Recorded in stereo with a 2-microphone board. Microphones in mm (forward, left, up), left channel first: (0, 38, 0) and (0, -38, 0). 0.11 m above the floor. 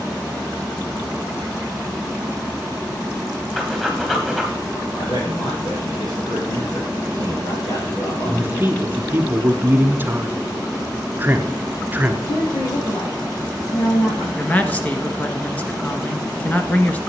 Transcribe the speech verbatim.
The people, the people were beating time. Trim, trim. Your Majesty, replied Minister calmly, do not bring your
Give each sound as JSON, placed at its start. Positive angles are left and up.
{"t": 3.6, "sound": "breathing", "side_deg": 5, "distance_m": 3.5}
{"t": 5.0, "sound": "a man speaking", "side_deg": 70, "distance_m": 5.0}
{"t": 8.3, "sound": "a man speaking", "side_deg": -25, "distance_m": 1.1}
{"t": 12.2, "sound": "a woman speaking", "side_deg": 65, "distance_m": 6.0}
{"t": 14.3, "sound": "a man speaking", "side_deg": 20, "distance_m": 1.4}